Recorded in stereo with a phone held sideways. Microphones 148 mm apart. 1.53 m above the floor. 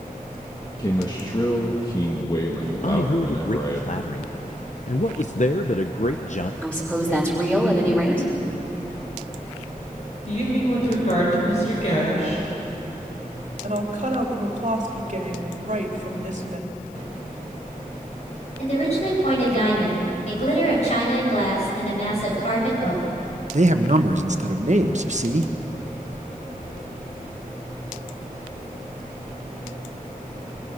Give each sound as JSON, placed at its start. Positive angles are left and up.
{"t": 0.8, "sound": "a man speaking", "side_deg": 30, "distance_m": 1.6}
{"t": 2.8, "sound": "a man speaking", "side_deg": 55, "distance_m": 0.7}
{"t": 6.6, "sound": "a woman speaking", "side_deg": 10, "distance_m": 5.5}
{"t": 10.2, "sound": "a woman speaking", "side_deg": 50, "distance_m": 5.5}
{"t": 13.6, "sound": "a woman speaking", "side_deg": -55, "distance_m": 3.0}
{"t": 18.6, "sound": "a woman speaking", "side_deg": 45, "distance_m": 9.0}
{"t": 23.5, "sound": "a man speaking", "side_deg": -50, "distance_m": 1.4}